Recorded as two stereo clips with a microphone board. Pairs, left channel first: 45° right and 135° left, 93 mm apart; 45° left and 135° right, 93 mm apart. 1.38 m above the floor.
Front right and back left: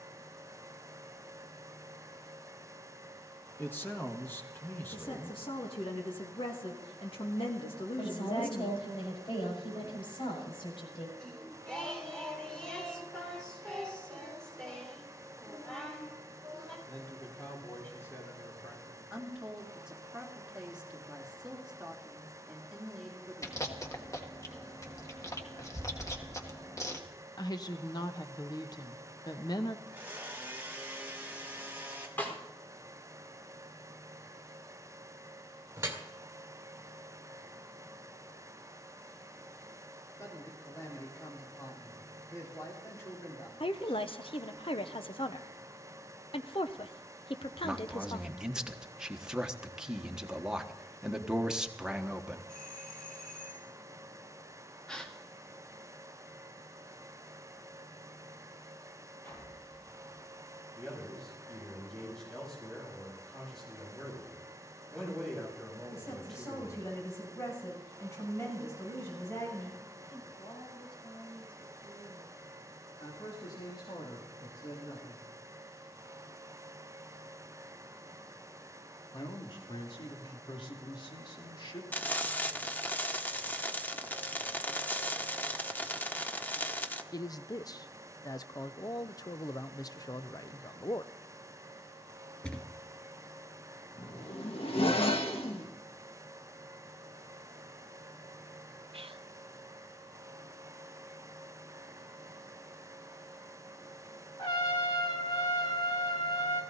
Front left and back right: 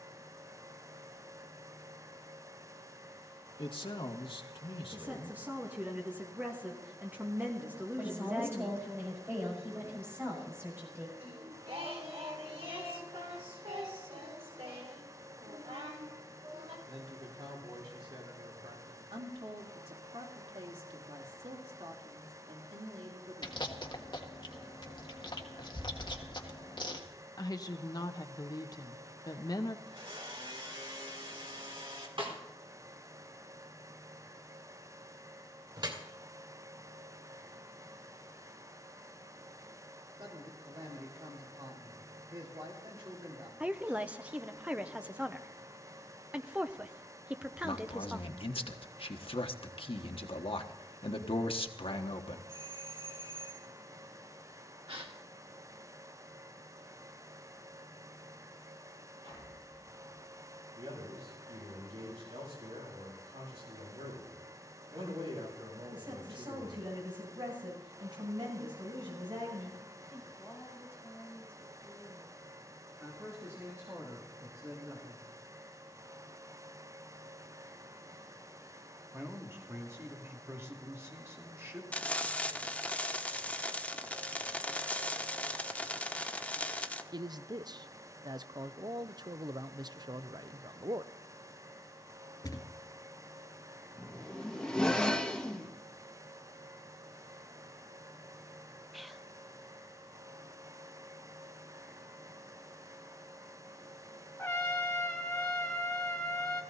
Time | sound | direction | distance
3.6 | a man speaking | 25° left | 1.8 m
4.9 | a woman speaking | 65° right | 2 m
7.9 | a woman speaking | 70° right | 6.5 m
11.2 | singing | 125° right | 3 m
16.9 | a man speaking | 110° right | 4.5 m
19.1 | a woman speaking | 145° right | 3 m
23.4 | chewing | 10° left | 1.7 m
27.4 | a woman speaking | straight ahead | 1.1 m
29.9 | a blender | 155° right | 3 m
32.2 | a snare drum | 115° right | 4.5 m
35.8 | dripping | 165° right | 2.5 m
40.2 | a man speaking | 105° right | 4.5 m
43.6 | a woman speaking | 60° right | 0.8 m
47.6 | a man speaking | 55° left | 1.3 m
52.5 | a doorbell | 125° right | 3.5 m
54.9 | a gasp | 125° right | 2 m
59.2 | an explosion | 110° right | 9.5 m
60.8 | a man speaking | 130° right | 8.5 m
65.9 | a woman speaking | 105° right | 7 m
70.1 | a woman speaking | 70° right | 6 m
73.0 | a man speaking | 75° right | 3 m
79.1 | a man speaking | 75° right | 2.5 m
81.9 | frying | 5° right | 1.0 m
87.1 | a man speaking | 95° right | 0.5 m
92.4 | a thud | 30° left | 1.8 m
94.0 | a zipper | 40° right | 1.5 m
98.9 | whispering | 135° left | 0.7 m
104.4 | a trumpet | 25° right | 2.5 m